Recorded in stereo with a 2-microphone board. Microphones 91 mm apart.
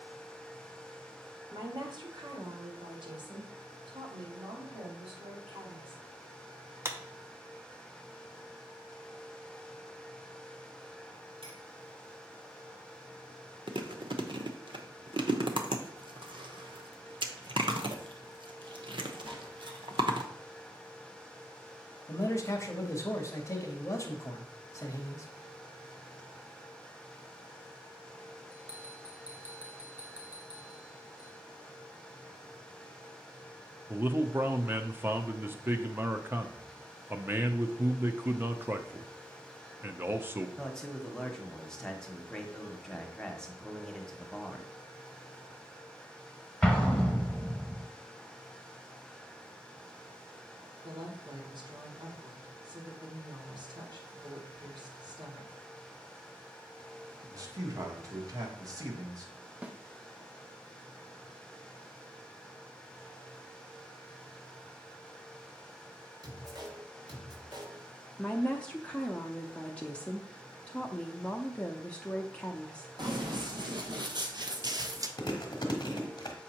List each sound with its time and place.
1.5 s a woman speaking: 45° right (ahead or behind), 1.6 m; by 6.0 s 60° right (ahead or behind), 4 m
6.8 s a clap: 25° right (ahead or behind), 0.8 m
11.4 s a clink: 70° right (ahead or behind), 1.5 m
13.7 s chewing: 60° right (ahead or behind), 0.8 m
19.2 s a gunshot: 65° right (ahead or behind), 4 m
22.1 s a man speaking: 35° left (ahead or behind), 1.0 m
28.5 s a bell: 25° right (ahead or behind), 1.9 m
33.9 s a man speaking: 25° right (ahead or behind), 0.6 m
40.6 s a man speaking: 5° left (ahead or behind), 1.1 m
46.6 s an explosion: 10° left (ahead or behind), 1.0 m
50.8 s a woman speaking: 50° right (ahead or behind), 2.5 m
57.2 s a man speaking: 40° right (ahead or behind), 1.5 m
59.6 s a snare drum: 15° right (ahead or behind), 0.7 m
66.2 s a man speaking: 45° right (ahead or behind), 1.5 m
68.2 s a woman speaking: 15° left (ahead or behind), 0.6 m
73.0 s running footsteps: 55° right (ahead or behind), 1.5 m; by 75.1 s 40° right (ahead or behind), 0.7 m
75.2 s chewing: 50° left (ahead or behind), 1.2 m